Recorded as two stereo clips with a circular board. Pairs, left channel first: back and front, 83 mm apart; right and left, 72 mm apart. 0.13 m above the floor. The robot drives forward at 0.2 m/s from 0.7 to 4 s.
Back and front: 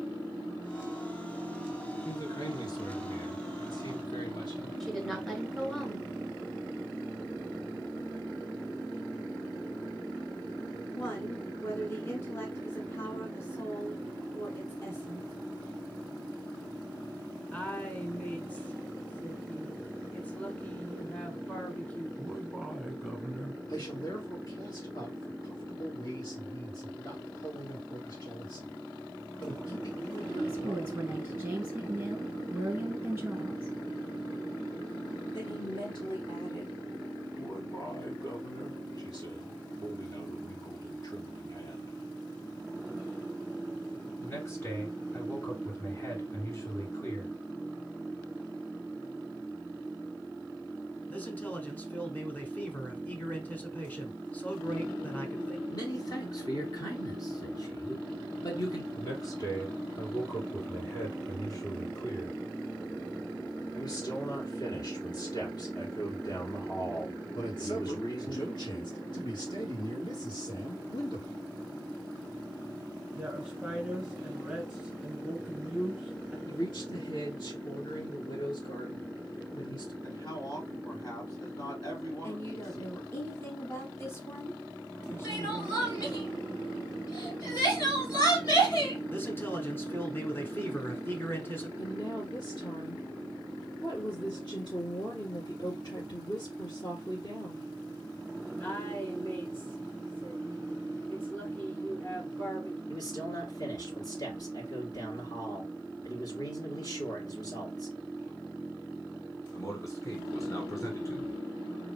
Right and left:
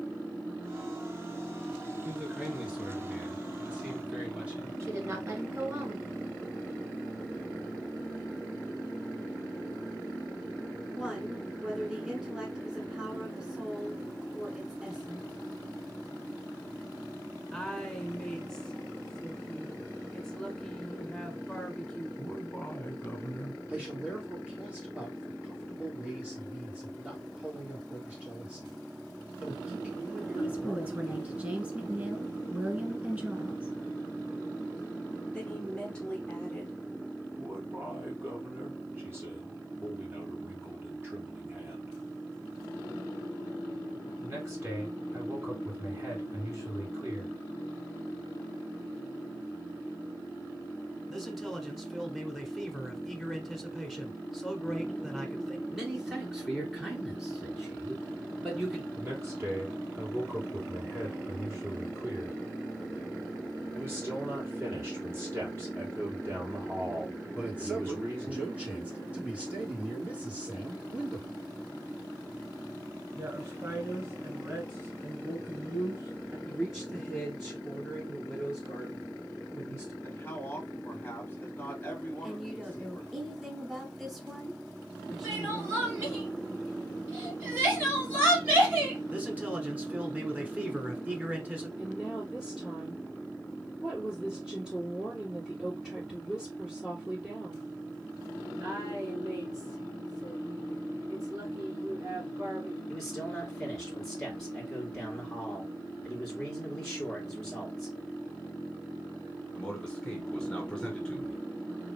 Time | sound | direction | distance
2.0 | a man speaking | 160° left | 2 m
4.8 | a woman speaking | 90° left | 2.0 m
10.9 | a woman speaking | 160° left | 1.3 m
17.5 | a woman speaking | 165° right | 1.1 m
22.2 | a man speaking | 95° right | 1.0 m
23.7 | a man speaking | 160° left | 3 m
30.3 | a woman speaking | 55° left | 1.4 m
35.3 | a woman speaking | 165° right | 3 m
37.4 | a man speaking | 145° left | 2.5 m
44.2 | a man speaking | 130° left | 3 m
51.1 | a man speaking | 170° left | 1.1 m
55.7 | a man speaking | 175° left | 2.5 m
59.0 | a man speaking | 145° left | 3.5 m
63.7 | a man speaking | 145° left | 3 m
67.3 | a man speaking | 160° left | 3 m
73.2 | a woman speaking | 80° left | 1.3 m
76.5 | a man speaking | 175° left | 2.5 m
80.0 | a man speaking | 160° right | 3 m
82.2 | a woman speaking | 175° left | 1.2 m
85.2 | crying | 150° left | 3 m
89.1 | a man speaking | 140° left | 1.2 m
91.8 | a woman speaking | 170° left | 2.5 m
98.6 | a woman speaking | 130° left | 2.5 m
102.9 | a man speaking | 170° right | 3 m
109.5 | a man speaking | 165° right | 1.7 m